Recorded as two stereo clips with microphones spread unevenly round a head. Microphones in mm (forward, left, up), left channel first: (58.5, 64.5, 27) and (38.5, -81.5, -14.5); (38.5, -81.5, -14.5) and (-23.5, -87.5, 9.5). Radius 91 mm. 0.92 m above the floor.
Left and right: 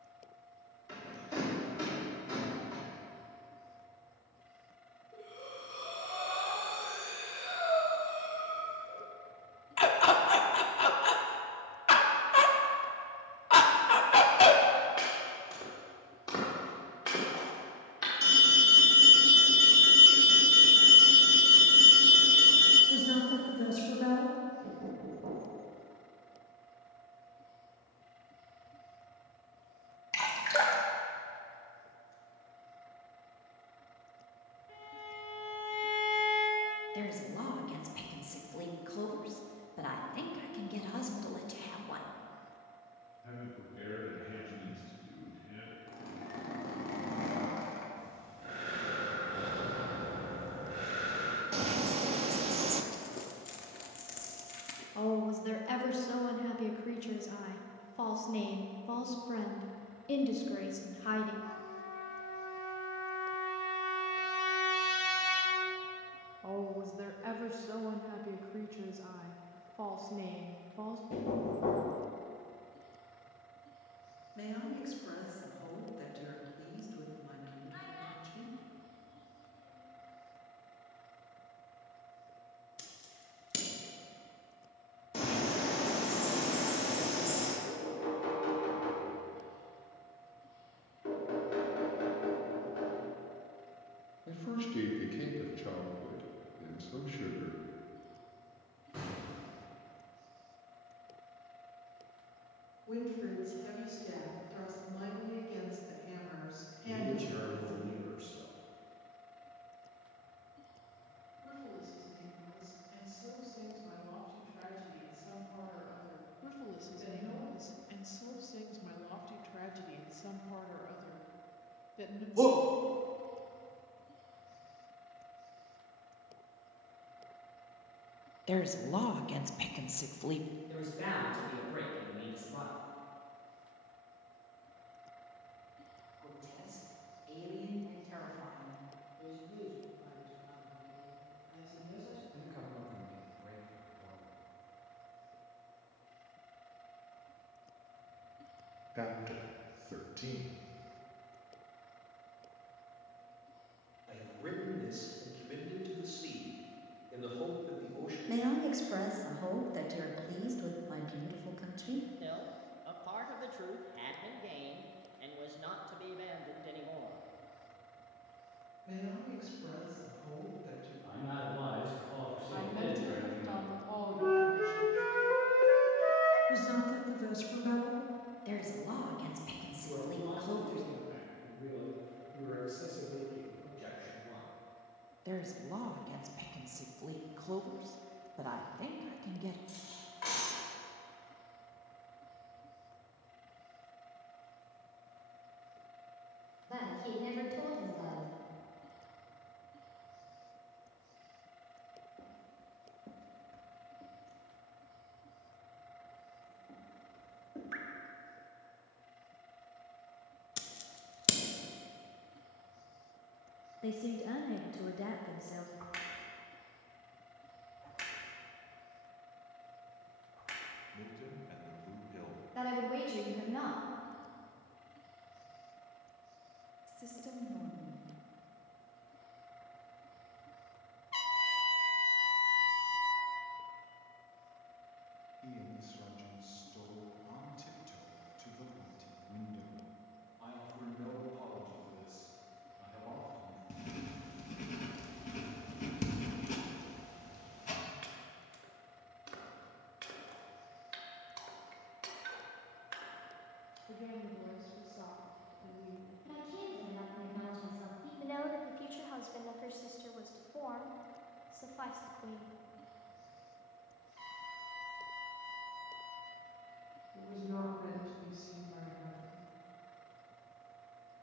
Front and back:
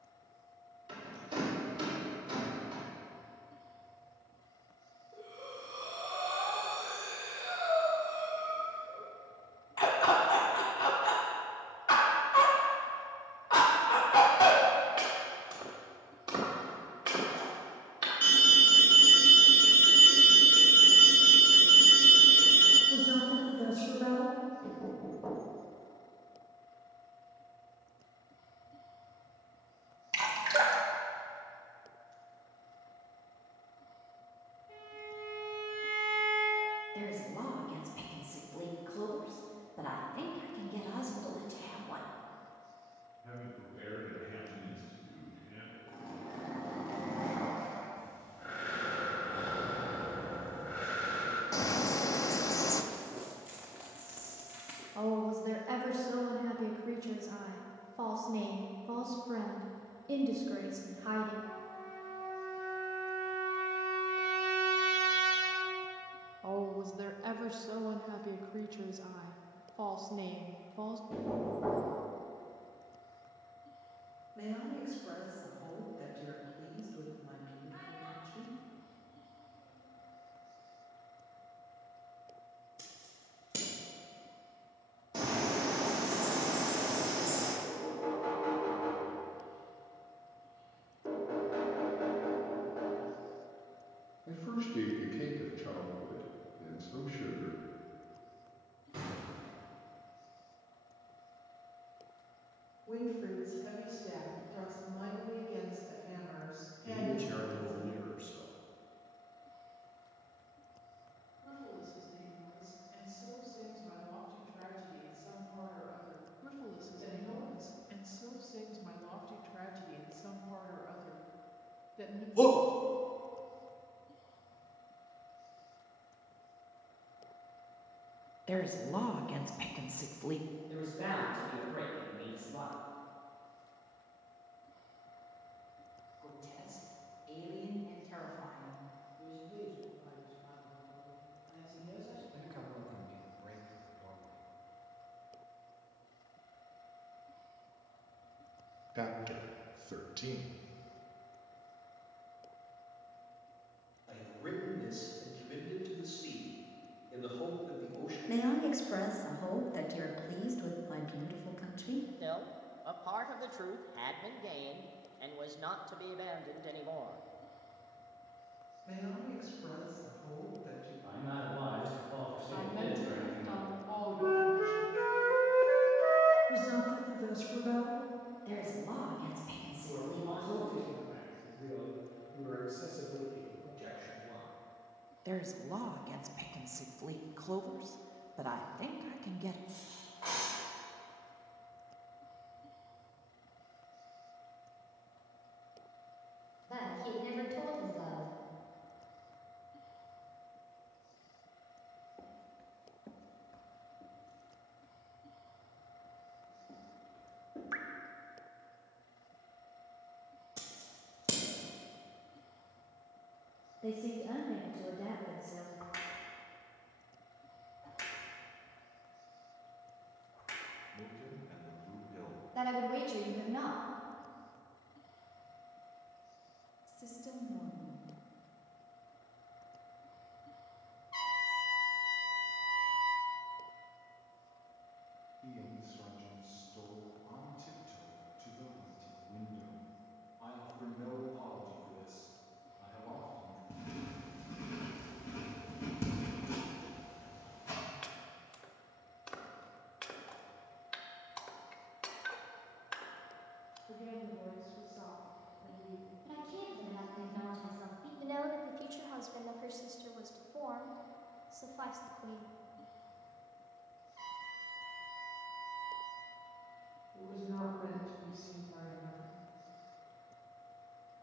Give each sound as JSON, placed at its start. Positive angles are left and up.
{"t": 0.9, "sound": "a rattle", "azimuth_deg": 160, "distance_m": 2.5}
{"t": 5.1, "sound": "breathing", "azimuth_deg": 145, "distance_m": 2.5}
{"t": 9.8, "sound": "a dog barking", "azimuth_deg": 60, "distance_m": 0.6}
{"t": 15.0, "sound": "chopping", "azimuth_deg": 155, "distance_m": 1.5}
{"t": 18.2, "sound": "an alarm", "azimuth_deg": -40, "distance_m": 1.4}
{"t": 22.9, "sound": "a woman speaking", "azimuth_deg": 55, "distance_m": 1.0}
{"t": 24.6, "sound": "knocking", "azimuth_deg": -70, "distance_m": 0.8}
{"t": 30.1, "sound": "dripping", "azimuth_deg": 165, "distance_m": 0.9}
{"t": 34.7, "sound": "a violin", "azimuth_deg": 35, "distance_m": 2.5}
{"t": 36.9, "sound": "a woman speaking", "azimuth_deg": 50, "distance_m": 1.3}
{"t": 43.2, "sound": "a man speaking", "azimuth_deg": 70, "distance_m": 2.0}
{"t": 45.9, "sound": "a zipper", "azimuth_deg": 60, "distance_m": 1.3}
{"t": 48.0, "sound": "breathing", "azimuth_deg": -55, "distance_m": 2.0}
{"t": 51.5, "sound": "a bird", "azimuth_deg": -40, "distance_m": 0.6}
{"t": 52.9, "sound": "crumpling", "azimuth_deg": 115, "distance_m": 0.7}
{"t": 55.0, "sound": "a woman speaking", "azimuth_deg": 130, "distance_m": 0.7}
{"t": 61.4, "sound": "a trumpet", "azimuth_deg": 70, "distance_m": 2.5}
{"t": 66.4, "sound": "a woman speaking", "azimuth_deg": -155, "distance_m": 0.7}
{"t": 71.1, "sound": "knocking", "azimuth_deg": 55, "distance_m": 0.7}
{"t": 74.3, "sound": "a woman speaking", "azimuth_deg": 85, "distance_m": 1.8}
{"t": 77.7, "sound": "a child speaking", "azimuth_deg": 80, "distance_m": 1.4}
{"t": 82.8, "sound": "scissors", "azimuth_deg": 110, "distance_m": 1.2}
{"t": 85.1, "sound": "a bird", "azimuth_deg": 145, "distance_m": 0.7}
{"t": 87.6, "sound": "knocking", "azimuth_deg": 90, "distance_m": 2.5}
{"t": 94.3, "sound": "a man speaking", "azimuth_deg": 25, "distance_m": 1.5}
{"t": 97.6, "sound": "a squeak", "azimuth_deg": 160, "distance_m": 2.0}
{"t": 98.9, "sound": "an explosion", "azimuth_deg": 180, "distance_m": 2.5}
{"t": 102.9, "sound": "a woman speaking", "azimuth_deg": 80, "distance_m": 2.5}
{"t": 106.9, "sound": "a man speaking", "azimuth_deg": -50, "distance_m": 2.5}
{"t": 111.4, "sound": "a woman speaking", "azimuth_deg": 75, "distance_m": 3.5}
{"t": 116.4, "sound": "a woman speaking", "azimuth_deg": 45, "distance_m": 0.9}
{"t": 122.4, "sound": "a shout", "azimuth_deg": -40, "distance_m": 1.5}
{"t": 128.5, "sound": "a woman speaking", "azimuth_deg": 25, "distance_m": 0.6}
{"t": 130.7, "sound": "a man speaking", "azimuth_deg": 55, "distance_m": 3.5}
{"t": 136.2, "sound": "a woman speaking", "azimuth_deg": -15, "distance_m": 2.5}
{"t": 139.2, "sound": "a man speaking", "azimuth_deg": 80, "distance_m": 1.6}
{"t": 142.3, "sound": "a man speaking", "azimuth_deg": -165, "distance_m": 1.5}
{"t": 148.9, "sound": "a man speaking", "azimuth_deg": -170, "distance_m": 0.8}
{"t": 154.1, "sound": "a man speaking", "azimuth_deg": -20, "distance_m": 3.0}
{"t": 158.3, "sound": "a woman speaking", "azimuth_deg": -35, "distance_m": 1.3}
{"t": 162.2, "sound": "a man speaking", "azimuth_deg": -135, "distance_m": 0.6}
{"t": 168.8, "sound": "a woman speaking", "azimuth_deg": -45, "distance_m": 2.5}
{"t": 171.0, "sound": "a man speaking", "azimuth_deg": 150, "distance_m": 2.0}
{"t": 172.5, "sound": "a woman speaking", "azimuth_deg": 5, "distance_m": 1.9}
{"t": 174.2, "sound": "a flute", "azimuth_deg": 160, "distance_m": 0.6}
{"t": 176.5, "sound": "a woman speaking", "azimuth_deg": 80, "distance_m": 1.1}
{"t": 178.4, "sound": "a woman speaking", "azimuth_deg": 50, "distance_m": 1.2}
{"t": 179.8, "sound": "a man speaking", "azimuth_deg": 90, "distance_m": 3.0}
{"t": 183.6, "sound": "a man speaking", "azimuth_deg": 165, "distance_m": 2.0}
{"t": 185.2, "sound": "a woman speaking", "azimuth_deg": -125, "distance_m": 0.7}
{"t": 189.7, "sound": "cutlery clinking", "azimuth_deg": 65, "distance_m": 2.0}
{"t": 196.7, "sound": "a woman speaking", "azimuth_deg": -25, "distance_m": 3.5}
{"t": 202.2, "sound": "footsteps", "azimuth_deg": -135, "distance_m": 1.3}
{"t": 207.7, "sound": "dripping", "azimuth_deg": -145, "distance_m": 0.8}
{"t": 210.6, "sound": "scissors", "azimuth_deg": 110, "distance_m": 0.5}
{"t": 213.8, "sound": "a woman speaking", "azimuth_deg": 75, "distance_m": 0.6}
{"t": 215.8, "sound": "a crack", "azimuth_deg": -20, "distance_m": 2.0}
{"t": 220.9, "sound": "a man speaking", "azimuth_deg": 60, "distance_m": 1.1}
{"t": 222.6, "sound": "a woman speaking", "azimuth_deg": 180, "distance_m": 0.8}
{"t": 226.9, "sound": "a woman speaking", "azimuth_deg": -5, "distance_m": 1.6}
{"t": 231.1, "sound": "a trumpet", "azimuth_deg": 30, "distance_m": 0.8}
{"t": 235.4, "sound": "a man speaking", "azimuth_deg": 55, "distance_m": 1.4}
{"t": 240.4, "sound": "a man speaking", "azimuth_deg": -20, "distance_m": 2.0}
{"t": 243.7, "sound": "writing", "azimuth_deg": 35, "distance_m": 1.1}
{"t": 248.0, "sound": "chopping", "azimuth_deg": -80, "distance_m": 1.2}
{"t": 253.9, "sound": "a woman speaking", "azimuth_deg": 40, "distance_m": 1.1}
{"t": 256.2, "sound": "a woman speaking", "azimuth_deg": 160, "distance_m": 2.0}
{"t": 258.2, "sound": "a woman speaking", "azimuth_deg": 180, "distance_m": 0.6}
{"t": 264.2, "sound": "a trumpet", "azimuth_deg": 170, "distance_m": 2.5}
{"t": 267.1, "sound": "a woman speaking", "azimuth_deg": 45, "distance_m": 2.0}